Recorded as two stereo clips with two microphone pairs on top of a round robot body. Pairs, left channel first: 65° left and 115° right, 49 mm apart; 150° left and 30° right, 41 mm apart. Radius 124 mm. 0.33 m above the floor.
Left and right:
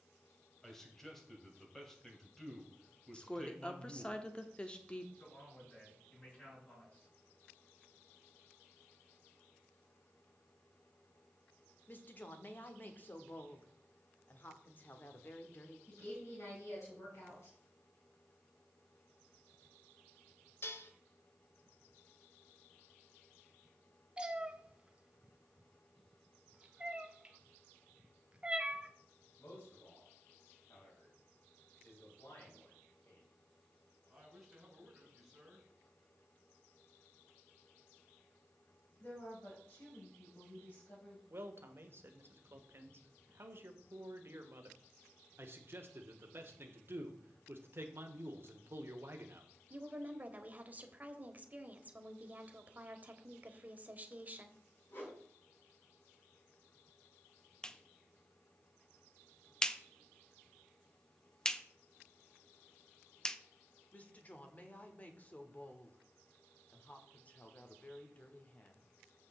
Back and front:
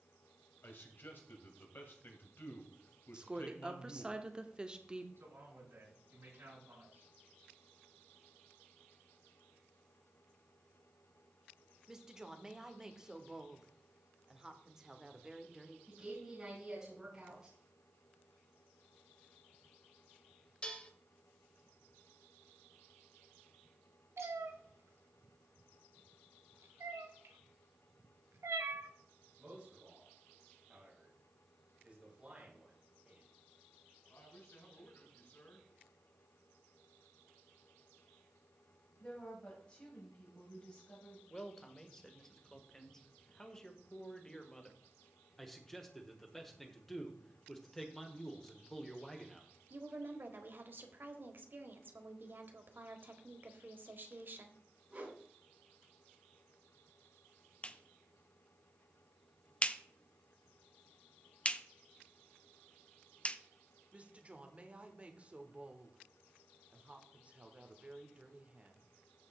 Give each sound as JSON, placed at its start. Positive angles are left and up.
{"t": 0.6, "sound": "a man speaking", "azimuth_deg": 145, "distance_m": 2.5}
{"t": 3.1, "sound": "a woman speaking", "azimuth_deg": 35, "distance_m": 1.0}
{"t": 5.2, "sound": "a man speaking", "azimuth_deg": 5, "distance_m": 6.5}
{"t": 11.9, "sound": "a woman speaking", "azimuth_deg": 55, "distance_m": 1.6}
{"t": 15.9, "sound": "a woman speaking", "azimuth_deg": 50, "distance_m": 4.0}
{"t": 20.6, "sound": "dishes clattering", "azimuth_deg": 95, "distance_m": 1.1}
{"t": 24.2, "sound": "a cat meowing", "azimuth_deg": -45, "distance_m": 0.6}
{"t": 29.4, "sound": "a man speaking", "azimuth_deg": 40, "distance_m": 4.5}
{"t": 34.1, "sound": "a man speaking", "azimuth_deg": 155, "distance_m": 5.0}
{"t": 39.0, "sound": "a woman speaking", "azimuth_deg": 100, "distance_m": 3.0}
{"t": 41.3, "sound": "a man speaking", "azimuth_deg": -140, "distance_m": 1.5}
{"t": 45.4, "sound": "a man speaking", "azimuth_deg": -135, "distance_m": 1.1}
{"t": 49.7, "sound": "a woman speaking", "azimuth_deg": -60, "distance_m": 1.6}
{"t": 54.9, "sound": "a whoosh", "azimuth_deg": 30, "distance_m": 5.0}
{"t": 57.6, "sound": "a clap", "azimuth_deg": 130, "distance_m": 0.7}
{"t": 63.9, "sound": "a woman speaking", "azimuth_deg": 30, "distance_m": 1.6}